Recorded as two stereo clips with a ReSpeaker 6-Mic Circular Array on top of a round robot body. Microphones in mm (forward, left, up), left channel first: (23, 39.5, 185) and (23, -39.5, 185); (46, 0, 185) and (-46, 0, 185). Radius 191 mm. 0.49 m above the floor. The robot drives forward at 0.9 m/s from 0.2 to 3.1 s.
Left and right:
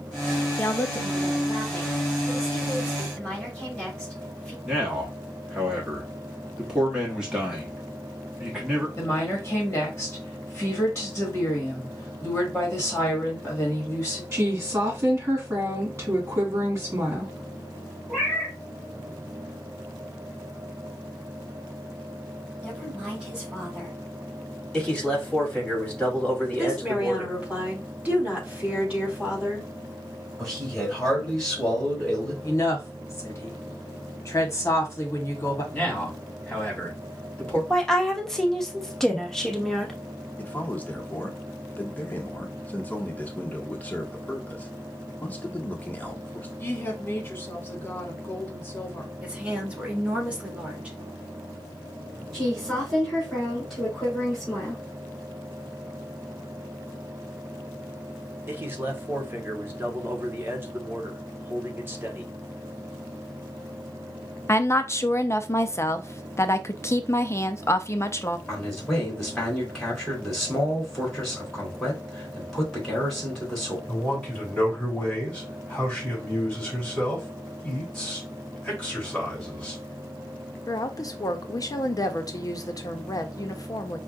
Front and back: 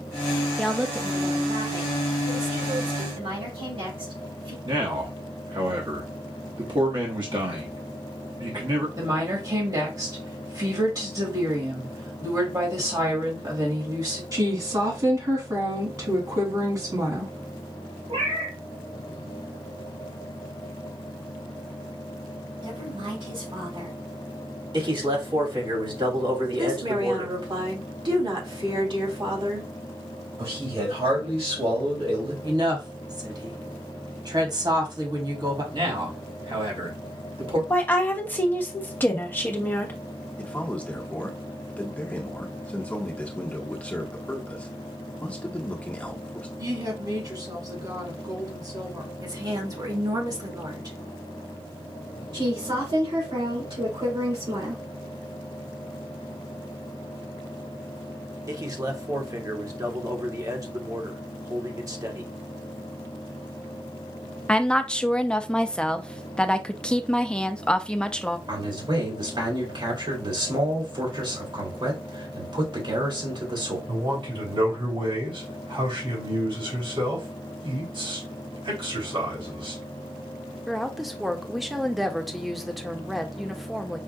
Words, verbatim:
Y'all looked at me and nodded. The miner came next. Now, however, the poor man was dying. He could never... The miner came next, fevered to delirium, lured by the siren of an elusive... She softened her frown to a quivering smile. Never mind his father. Dicky's left forefinger was doubled over the edge of the border. Mariana replied, "Do not fear, dear father." He had hardly swallowed a little. "Enough," said he. "Tread softly when you go by." Now, however, the poor... "Why, I haven't seen you since dinner," she demurred. It follows, therefore, that Barrymore, since only this window would serve the purpose, must have been looking out for... "Ye have made yourselves a god of gold and silver." His hands were enormously large. She softened her frown to a quivering smile. Nicky's left forefinger was doubled over the edge of the mortar, holding it steady. "I'm not sure enough myself that I could keep my hands off you much longer." On his way, the Spaniard captured the small fortress of Conquet and put the garrison to the sword. "I want you to note her ways, how she amuses herself, eats, exercises." Throughout this work, we shall endeavor to use the term red uniformly.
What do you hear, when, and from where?
0.6 s a woman speaking: 60° left, 0.7 m; by 3.0 s 175° left, 2 m
3.1 s a woman speaking: 170° left, 3.5 m
4.7 s a man speaking: 165° right, 1.4 m
9.0 s a woman speaking: 155° left, 1.8 m
14.3 s a woman speaking: 145° right, 2 m
18.1 s a cat meowing: 175° right, 1.5 m
22.6 s a woman speaking: 170° right, 3.5 m
24.7 s a man speaking: 170° left, 2.5 m
26.5 s a woman speaking: 160° right, 2.5 m
30.4 s a man speaking: 175° left, 2.5 m
32.4 s a woman speaking: 145° left, 1.5 m
35.7 s a man speaking: 165° left, 2.5 m
37.7 s a woman speaking: 15° left, 1.3 m
40.4 s a man speaking: 55° left, 1.3 m
46.6 s a woman speaking: 150° left, 1.9 m
49.2 s a woman speaking: 155° right, 1.9 m
52.3 s a woman speaking: straight behind, 2.5 m
58.5 s a man speaking: 145° right, 1.3 m
64.5 s a woman speaking: 70° left, 0.7 m
68.5 s a man speaking: 175° left, 2.5 m
73.9 s a man speaking: 175° left, 3 m
80.7 s a woman speaking: 90° left, 1.0 m